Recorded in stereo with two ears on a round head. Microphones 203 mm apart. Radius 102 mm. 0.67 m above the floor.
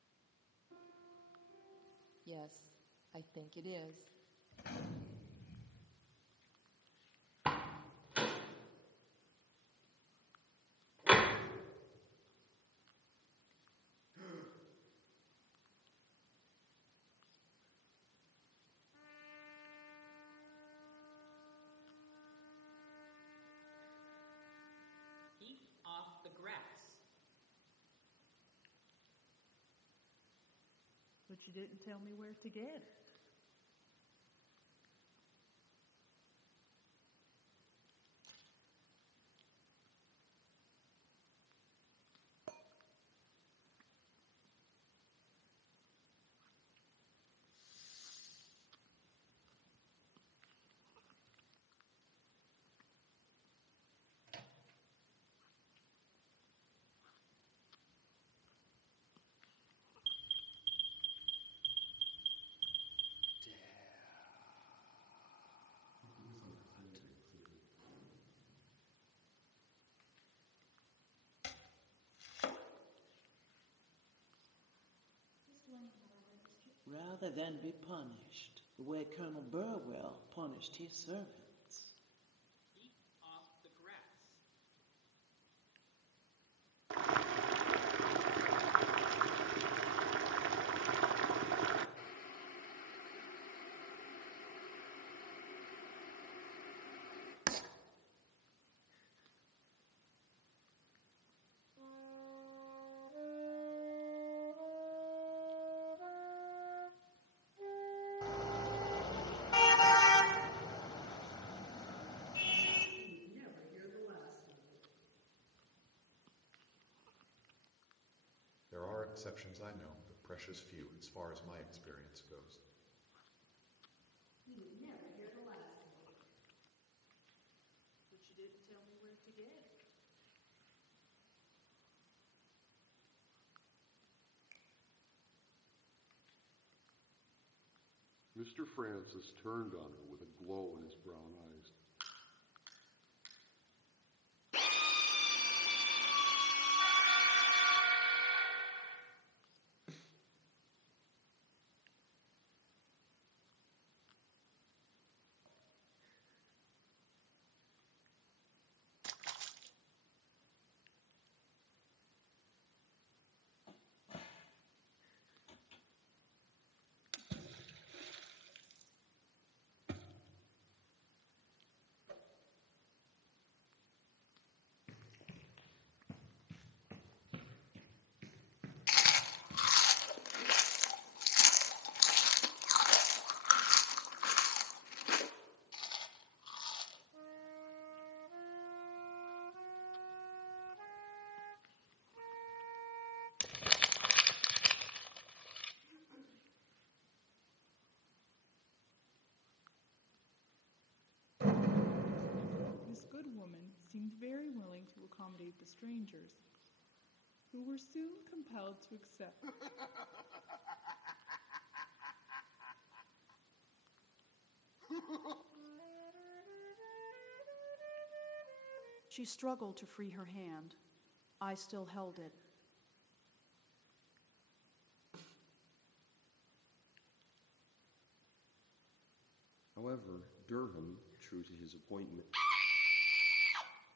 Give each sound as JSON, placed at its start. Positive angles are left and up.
{"t": 0.7, "sound": "a piano", "side_deg": -60, "distance_m": 6.5}
{"t": 2.3, "sound": "a woman speaking", "side_deg": -20, "distance_m": 0.6}
{"t": 4.5, "sound": "a gunshot", "side_deg": 45, "distance_m": 2.0}
{"t": 7.5, "sound": "a door slam", "side_deg": -5, "distance_m": 1.9}
{"t": 14.1, "sound": "a gasp", "side_deg": -40, "distance_m": 5.0}
{"t": 18.9, "sound": "a trumpet", "side_deg": 70, "distance_m": 2.0}
{"t": 25.4, "sound": "a man speaking", "side_deg": -55, "distance_m": 2.5}
{"t": 31.3, "sound": "a woman speaking", "side_deg": 10, "distance_m": 0.9}
{"t": 38.2, "sound": "a camera shutter", "side_deg": -20, "distance_m": 5.0}
{"t": 42.5, "sound": "a clink", "side_deg": -70, "distance_m": 0.8}
{"t": 47.5, "sound": "a hiss", "side_deg": 85, "distance_m": 9.5}
{"t": 54.3, "sound": "a microwave", "side_deg": -40, "distance_m": 1.2}
{"t": 60.0, "sound": "an alarm", "side_deg": -70, "distance_m": 5.0}
{"t": 63.4, "sound": "whispering", "side_deg": 40, "distance_m": 1.6}
{"t": 66.0, "sound": "a man speaking", "side_deg": -75, "distance_m": 4.5}
{"t": 67.7, "sound": "a gunshot", "side_deg": -25, "distance_m": 9.5}
{"t": 71.4, "sound": "chopping", "side_deg": 50, "distance_m": 1.4}
{"t": 75.5, "sound": "a woman speaking", "side_deg": -35, "distance_m": 7.5}
{"t": 76.9, "sound": "a woman speaking", "side_deg": -25, "distance_m": 1.3}
{"t": 82.8, "sound": "a man speaking", "side_deg": 50, "distance_m": 1.7}
{"t": 86.9, "sound": "boiling", "side_deg": -55, "distance_m": 0.9}
{"t": 92.0, "sound": "boiling", "side_deg": 35, "distance_m": 2.0}
{"t": 97.5, "sound": "writing", "side_deg": -40, "distance_m": 0.9}
{"t": 101.8, "sound": "a flute", "side_deg": -25, "distance_m": 0.7}
{"t": 108.2, "sound": "a car horn", "side_deg": 20, "distance_m": 2.0}
{"t": 113.0, "sound": "a woman speaking", "side_deg": -65, "distance_m": 9.5}
{"t": 118.7, "sound": "a man speaking", "side_deg": 5, "distance_m": 2.5}
{"t": 124.5, "sound": "a woman speaking", "side_deg": 80, "distance_m": 7.0}
{"t": 128.1, "sound": "a woman speaking", "side_deg": 65, "distance_m": 2.0}
{"t": 134.5, "sound": "a finger snap", "side_deg": -15, "distance_m": 1.9}
{"t": 138.3, "sound": "a man speaking", "side_deg": -5, "distance_m": 1.5}
{"t": 142.0, "sound": "a crack", "side_deg": -10, "distance_m": 5.0}
{"t": 144.5, "sound": "a drill", "side_deg": 35, "distance_m": 6.0}
{"t": 146.8, "sound": "an alarm", "side_deg": -20, "distance_m": 4.0}
{"t": 149.9, "sound": "a snare drum", "side_deg": -5, "distance_m": 1.6}
{"t": 155.4, "sound": "a clink", "side_deg": -80, "distance_m": 4.0}
{"t": 159.0, "sound": "a splash", "side_deg": -50, "distance_m": 0.5}
{"t": 163.7, "sound": "a cupboard door", "side_deg": 25, "distance_m": 0.7}
{"t": 167.1, "sound": "a splash", "side_deg": -50, "distance_m": 1.1}
{"t": 172.1, "sound": "a whoosh", "side_deg": -65, "distance_m": 1.9}
{"t": 174.9, "sound": "running footsteps", "side_deg": 45, "distance_m": 3.5}
{"t": 178.9, "sound": "chewing", "side_deg": 40, "distance_m": 0.7}
{"t": 185.7, "sound": "chewing", "side_deg": 20, "distance_m": 0.7}
{"t": 187.1, "sound": "a flute", "side_deg": -70, "distance_m": 0.5}
{"t": 193.4, "sound": "crumpling", "side_deg": 5, "distance_m": 0.9}
{"t": 195.8, "sound": "throat clearing", "side_deg": -15, "distance_m": 3.0}
{"t": 201.4, "sound": "a door slam", "side_deg": -45, "distance_m": 2.5}
{"t": 202.8, "sound": "a woman speaking", "side_deg": 30, "distance_m": 0.8}
{"t": 209.4, "sound": "laughter", "side_deg": 20, "distance_m": 0.7}
{"t": 215.5, "sound": "a flute", "side_deg": -35, "distance_m": 0.7}
{"t": 219.1, "sound": "a woman speaking", "side_deg": 0, "distance_m": 0.6}
{"t": 225.1, "sound": "a snare drum", "side_deg": -75, "distance_m": 1.5}
{"t": 229.8, "sound": "a man speaking", "side_deg": 45, "distance_m": 0.8}
{"t": 232.3, "sound": "a scream", "side_deg": -5, "distance_m": 1.4}